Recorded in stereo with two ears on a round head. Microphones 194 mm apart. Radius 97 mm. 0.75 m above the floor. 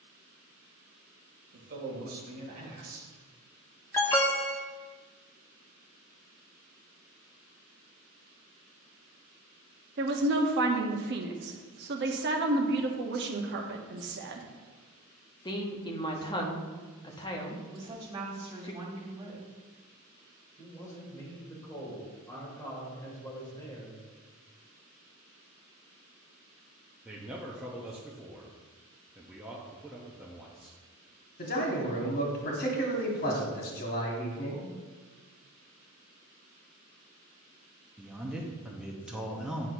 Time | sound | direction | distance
1.5 | a man speaking | 45° right (ahead or behind) | 2.5 m
3.9 | an alarm | 10° left (ahead or behind) | 0.9 m
10.0 | a woman speaking | 50° right (ahead or behind) | 1.0 m
15.4 | a woman speaking | 20° left (ahead or behind) | 1.0 m
17.7 | a woman speaking | 20° right (ahead or behind) | 1.8 m
20.6 | a man speaking | 15° left (ahead or behind) | 2.5 m
27.1 | a man speaking | 5° right (ahead or behind) | 0.8 m
31.4 | a man speaking | 45° left (ahead or behind) | 1.6 m
38.0 | a man speaking | 5° right (ahead or behind) | 0.9 m